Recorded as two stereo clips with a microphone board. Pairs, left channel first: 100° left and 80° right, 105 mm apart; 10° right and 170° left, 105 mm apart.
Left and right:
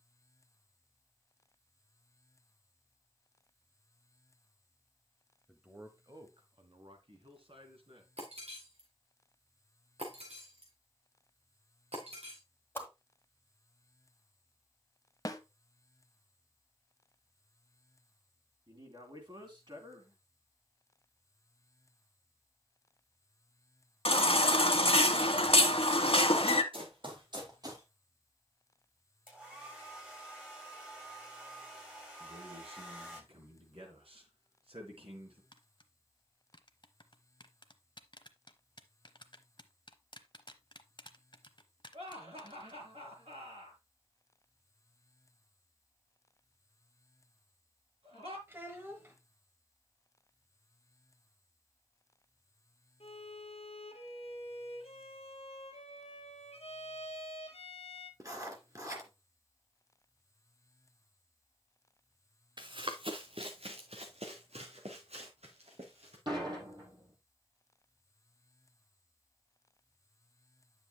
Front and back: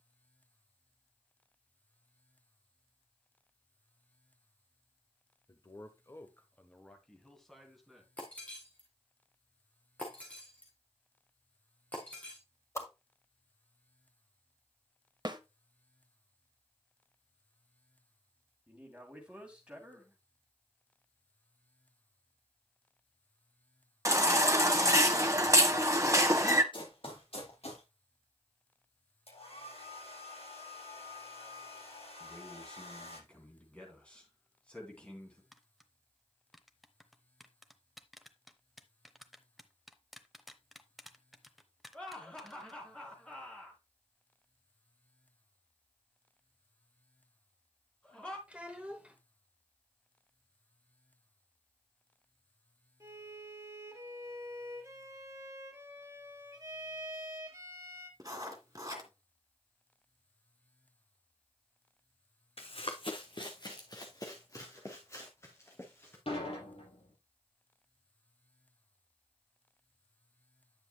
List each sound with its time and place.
5.5 s a man speaking: 5° left, 1.1 m; by 8.1 s 100° right, 3 m
8.2 s breaking glass: 90° right, 3.5 m
12.8 s a whoosh: 40° left, 1.9 m
15.2 s a snare drum: 140° left, 0.8 m
18.7 s a man speaking: 110° right, 3 m
24.1 s a baby crying: 115° left, 0.9 m
26.7 s running footsteps: 45° right, 4 m; by 27.9 s 20° right, 3 m
29.3 s a hair dryer: straight ahead, 6.5 m
32.2 s a man speaking: 90° right, 3 m
35.5 s tapping: 80° left, 0.8 m
41.9 s laughter: 90° right, 4 m
48.5 s a child speaking: 120° right, 1.2 m
53.0 s a violin: 110° left, 1.5 m
58.2 s writing: 135° right, 2 m
62.6 s running footsteps: 35° right, 1.4 m; by 66.2 s 80° right, 4 m
66.3 s dishes clattering: 35° right, 6 m